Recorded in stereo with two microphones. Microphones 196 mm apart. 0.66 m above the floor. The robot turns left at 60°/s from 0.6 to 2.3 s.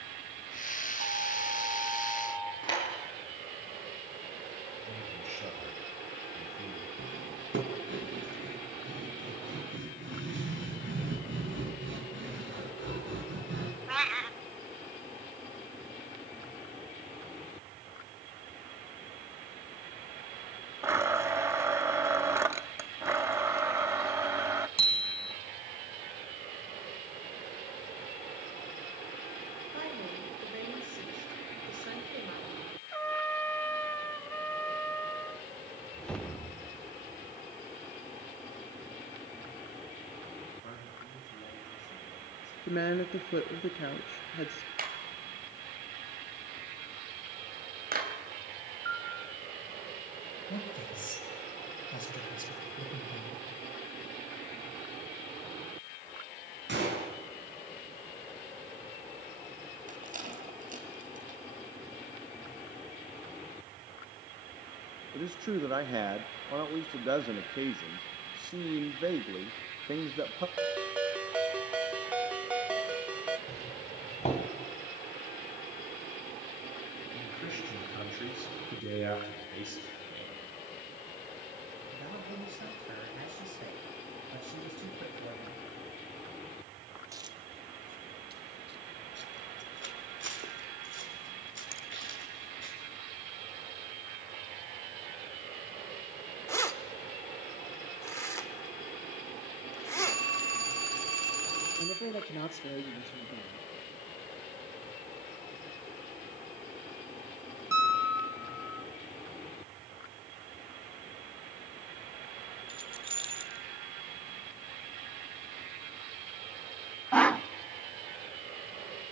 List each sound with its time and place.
1.0 s an alarm: 110° right, 5 m; by 2.5 s 170° left, 5 m
2.6 s a clap: 25° left (ahead or behind), 9 m
4.9 s a man speaking: 35° right (ahead or behind), 4 m
7.0 s cutlery clinking: 75° right (ahead or behind), 4 m
13.9 s a cat meowing: 5° right (ahead or behind), 0.7 m
20.8 s a blender: 15° right (ahead or behind), 0.5 m
24.8 s a bicycle bell: 30° left (ahead or behind), 3.5 m
29.7 s a woman speaking: 70° right (ahead or behind), 3.5 m
32.9 s a trumpet: 10° left (ahead or behind), 0.7 m
35.9 s a whoosh: 5° left (ahead or behind), 0.9 m
40.6 s a man speaking: 35° left (ahead or behind), 6.5 m
42.7 s a woman speaking: 55° left (ahead or behind), 0.9 m
44.8 s a clap: 50° right (ahead or behind), 3.5 m
48.9 s a piano: 85° right, 5 m
50.5 s a man speaking: 45° left (ahead or behind), 5 m
56.7 s a gunshot: 70° right (ahead or behind), 6.5 m
59.9 s a rattle: 45° right (ahead or behind), 3 m
65.1 s a man speaking: 20° right (ahead or behind), 0.8 m
70.6 s a ringtone: 5° right (ahead or behind), 0.8 m
73.5 s a doorbell: 35° left (ahead or behind), 3 m
77.1 s a man speaking: 75° right (ahead or behind), 8 m
81.9 s a man speaking: 75° right (ahead or behind), 4 m
87.0 s footsteps: 10° right (ahead or behind), 1.0 m; by 92.7 s 80° right, 4 m
91.7 s a finger snap: 50° left (ahead or behind), 1.0 m
96.5 s keys jangling: 15° left (ahead or behind), 1.4 m
100.0 s a phone ringing: 75° right (ahead or behind), 2.5 m
101.8 s a man speaking: 35° left (ahead or behind), 1.6 m
107.7 s a piano: 15° right (ahead or behind), 4 m
112.7 s keys jangling: 25° right (ahead or behind), 0.8 m
117.1 s a whoosh: 5° left (ahead or behind), 0.5 m